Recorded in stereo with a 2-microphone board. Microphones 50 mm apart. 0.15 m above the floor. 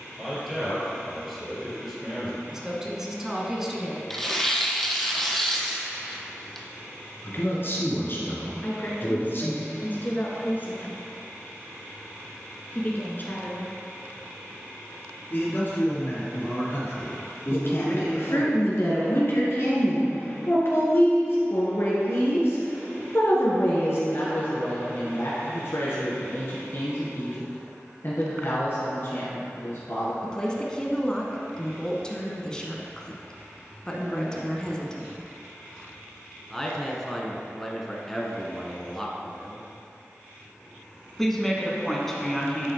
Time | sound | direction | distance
0.2 | a man speaking | centre (ahead or behind) | 2.5 m
2.5 | a woman speaking | 10° right (ahead or behind) | 1.3 m
4.1 | tearing paper | 5° left (ahead or behind) | 1.0 m
7.2 | a man speaking | 50° left (ahead or behind) | 2 m
8.6 | a woman speaking | 40° left (ahead or behind) | 1.7 m
15.3 | a man speaking | 40° left (ahead or behind) | 2 m
17.5 | a woman speaking | 55° left (ahead or behind) | 2.5 m
24.1 | a man speaking | 55° left (ahead or behind) | 1.8 m
30.2 | a woman speaking | 15° left (ahead or behind) | 1.0 m
36.5 | a man speaking | 5° left (ahead or behind) | 1.3 m
41.2 | a woman speaking | 5° left (ahead or behind) | 1.4 m